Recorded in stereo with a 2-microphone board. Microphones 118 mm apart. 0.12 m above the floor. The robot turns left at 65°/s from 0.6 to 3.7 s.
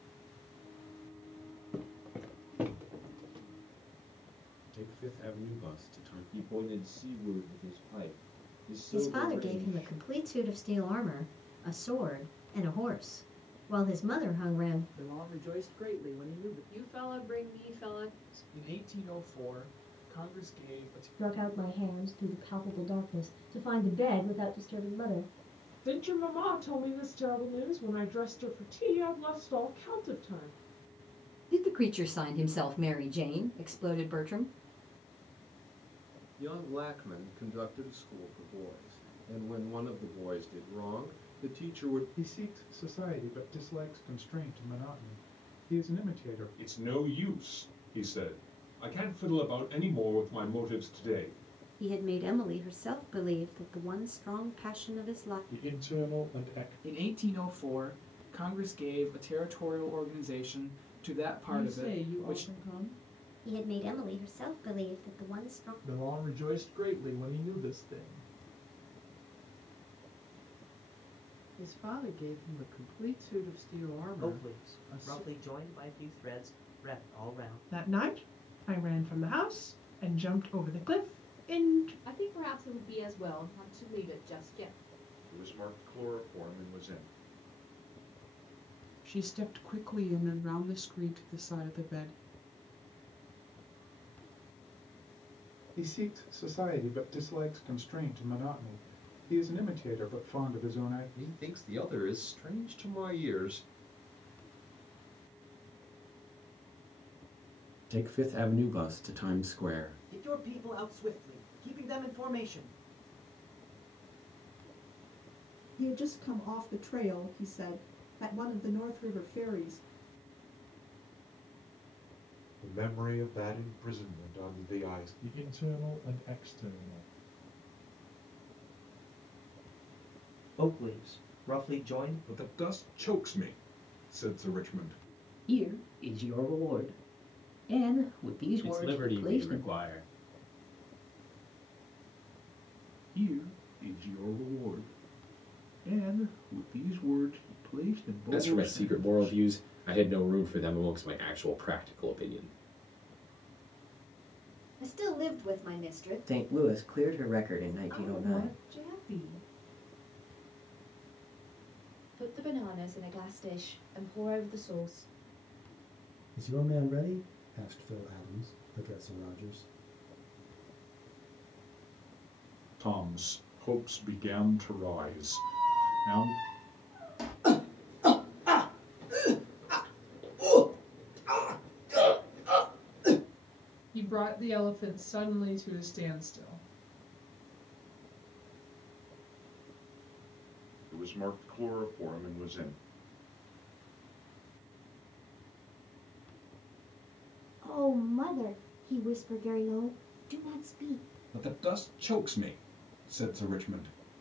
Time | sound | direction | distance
1.7 | footsteps | centre (ahead or behind) | 0.6 m
4.7 | a man speaking | 5° left (ahead or behind) | 1.4 m
6.3 | a man speaking | 35° right (ahead or behind) | 1.7 m
8.9 | a woman speaking | centre (ahead or behind) | 1.2 m
14.9 | a man speaking | 25° right (ahead or behind) | 1.5 m
16.7 | a woman speaking | 10° left (ahead or behind) | 1.2 m
18.5 | a man speaking | 25° left (ahead or behind) | 1.4 m
21.2 | a woman speaking | 40° left (ahead or behind) | 2.5 m
25.9 | a woman speaking | 25° left (ahead or behind) | 2.0 m
31.5 | a woman speaking | 10° right (ahead or behind) | 1.2 m
36.4 | a man speaking | 20° right (ahead or behind) | 1.0 m
42.2 | a man speaking | 15° left (ahead or behind) | 1.4 m
46.6 | a man speaking | 45° left (ahead or behind) | 2 m
51.8 | a woman speaking | 10° right (ahead or behind) | 1.1 m
55.5 | a man speaking | 50° left (ahead or behind) | 1.7 m
56.8 | a man speaking | 15° right (ahead or behind) | 1.1 m
61.5 | a woman speaking | 25° left (ahead or behind) | 1.2 m
63.5 | a woman speaking | 5° left (ahead or behind) | 1.1 m
65.8 | a man speaking | 40° right (ahead or behind) | 1.7 m
71.6 | a woman speaking | 15° right (ahead or behind) | 1.6 m
74.2 | a man speaking | 30° left (ahead or behind) | 1.1 m
77.7 | a woman speaking | 10° left (ahead or behind) | 1.1 m
82.0 | a woman speaking | 50° left (ahead or behind) | 1.7 m
85.3 | a man speaking | 25° right (ahead or behind) | 1.6 m
89.0 | a woman speaking | 5° left (ahead or behind) | 1.1 m
95.8 | a man speaking | 35° left (ahead or behind) | 1.8 m
101.2 | a man speaking | 10° right (ahead or behind) | 1.4 m
107.9 | a man speaking | 20° right (ahead or behind) | 1.1 m
110.1 | a man speaking | 30° right (ahead or behind) | 1.9 m
115.8 | a woman speaking | 30° left (ahead or behind) | 1.9 m
122.6 | a man speaking | 40° left (ahead or behind) | 2 m
125.2 | a man speaking | 35° left (ahead or behind) | 2.5 m
130.6 | a man speaking | 35° left (ahead or behind) | 1.5 m
132.3 | a man speaking | 25° left (ahead or behind) | 1.5 m
135.5 | a man speaking | centre (ahead or behind) | 1.1 m
138.6 | a man speaking | 25° left (ahead or behind) | 1.1 m
143.2 | a man speaking | 20° right (ahead or behind) | 1.1 m
148.3 | a man speaking | 35° right (ahead or behind) | 1.5 m
154.8 | a woman speaking | 30° right (ahead or behind) | 1.3 m
156.3 | a man speaking | 25° right (ahead or behind) | 1.1 m
157.9 | a woman speaking | 25° left (ahead or behind) | 1.8 m
162.2 | a woman speaking | 35° right (ahead or behind) | 1.6 m
166.4 | a man speaking | 30° right (ahead or behind) | 1.9 m
172.8 | a man speaking | 30° right (ahead or behind) | 1.2 m
175.3 | a squeak | 5° right (ahead or behind) | 1.2 m
177.4 | a shout | 15° right (ahead or behind) | 1.8 m
183.9 | a woman speaking | 35° left (ahead or behind) | 1.6 m
190.9 | a man speaking | 25° right (ahead or behind) | 1.6 m
197.6 | a woman speaking | 20° right (ahead or behind) | 1.2 m
201.3 | a man speaking | 45° right (ahead or behind) | 1.4 m